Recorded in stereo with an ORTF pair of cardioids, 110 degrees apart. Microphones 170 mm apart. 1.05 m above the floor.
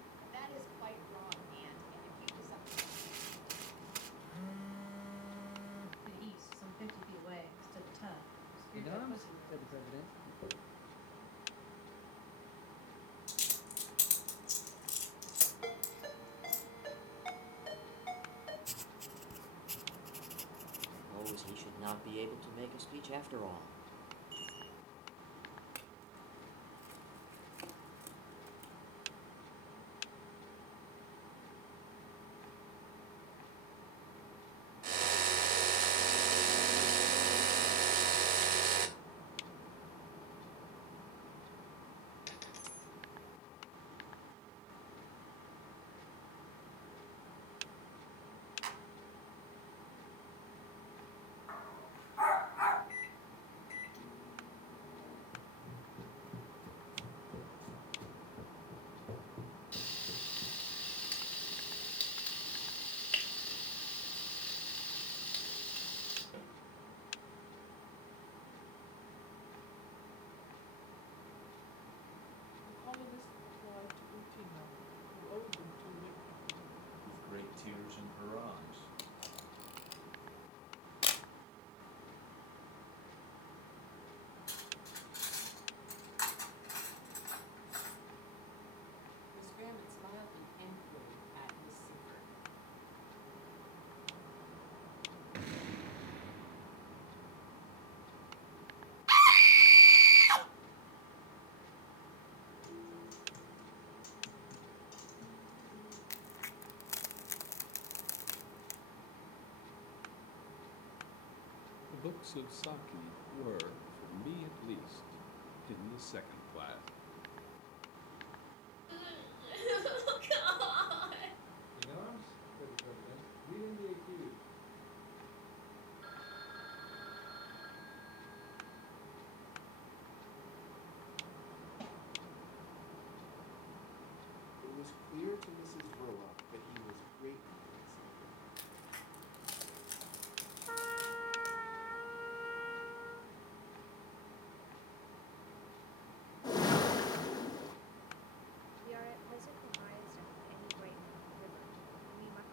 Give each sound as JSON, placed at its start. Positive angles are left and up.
{"t": 0.2, "sound": "a woman speaking", "azimuth_deg": -50, "distance_m": 3.0}
{"t": 2.7, "sound": "crumpling", "azimuth_deg": -60, "distance_m": 1.0}
{"t": 4.2, "sound": "a phone buzzing", "azimuth_deg": 5, "distance_m": 0.7}
{"t": 6.1, "sound": "a woman speaking", "azimuth_deg": -5, "distance_m": 5.5}
{"t": 8.7, "sound": "a man speaking", "azimuth_deg": 65, "distance_m": 1.1}
{"t": 10.4, "sound": "a dropped coin", "azimuth_deg": 45, "distance_m": 3.0}
{"t": 15.6, "sound": "a ringtone", "azimuth_deg": 5, "distance_m": 5.5}
{"t": 18.6, "sound": "writing", "azimuth_deg": 0, "distance_m": 0.5}
{"t": 20.9, "sound": "a man speaking", "azimuth_deg": -40, "distance_m": 1.7}
{"t": 24.3, "sound": "a chime", "azimuth_deg": -30, "distance_m": 5.0}
{"t": 25.8, "sound": "a clink", "azimuth_deg": -15, "distance_m": 1.6}
{"t": 34.8, "sound": "a drill", "azimuth_deg": -55, "distance_m": 1.7}
{"t": 42.3, "sound": "a dropped coin", "azimuth_deg": 45, "distance_m": 3.5}
{"t": 48.6, "sound": "a clap", "azimuth_deg": -65, "distance_m": 1.5}
{"t": 51.5, "sound": "a dog barking", "azimuth_deg": 15, "distance_m": 3.5}
{"t": 52.9, "sound": "a microwave", "azimuth_deg": 40, "distance_m": 0.7}
{"t": 55.3, "sound": "running footsteps", "azimuth_deg": -10, "distance_m": 3.5}
{"t": 59.7, "sound": "frying", "azimuth_deg": 10, "distance_m": 2.5}
{"t": 66.3, "sound": "a snare drum", "azimuth_deg": -40, "distance_m": 2.0}
{"t": 72.7, "sound": "a woman speaking", "azimuth_deg": 35, "distance_m": 3.5}
{"t": 77.0, "sound": "a man speaking", "azimuth_deg": -35, "distance_m": 5.0}
{"t": 79.0, "sound": "a camera shutter", "azimuth_deg": 30, "distance_m": 1.4}
{"t": 84.5, "sound": "cutlery clinking", "azimuth_deg": 20, "distance_m": 4.0}
{"t": 89.3, "sound": "a man speaking", "azimuth_deg": -15, "distance_m": 5.5}
{"t": 95.3, "sound": "an explosion", "azimuth_deg": -65, "distance_m": 2.0}
{"t": 99.1, "sound": "a scream", "azimuth_deg": -20, "distance_m": 1.2}
{"t": 102.6, "sound": "a guitar", "azimuth_deg": 60, "distance_m": 5.0}
{"t": 106.1, "sound": "a crack", "azimuth_deg": 15, "distance_m": 0.6}
{"t": 111.9, "sound": "a man speaking", "azimuth_deg": 65, "distance_m": 1.1}
{"t": 118.9, "sound": "crying", "azimuth_deg": -40, "distance_m": 3.5}
{"t": 121.8, "sound": "a man speaking", "azimuth_deg": 35, "distance_m": 3.5}
{"t": 126.0, "sound": "a phone ringing", "azimuth_deg": 0, "distance_m": 7.5}
{"t": 131.8, "sound": "a snare drum", "azimuth_deg": -5, "distance_m": 7.0}
{"t": 134.6, "sound": "a man speaking", "azimuth_deg": 45, "distance_m": 3.0}
{"t": 138.6, "sound": "a crack", "azimuth_deg": 25, "distance_m": 2.0}
{"t": 140.7, "sound": "a trumpet", "azimuth_deg": 5, "distance_m": 1.3}
{"t": 146.4, "sound": "a whoosh", "azimuth_deg": 25, "distance_m": 1.1}
{"t": 148.8, "sound": "a woman speaking", "azimuth_deg": -65, "distance_m": 1.1}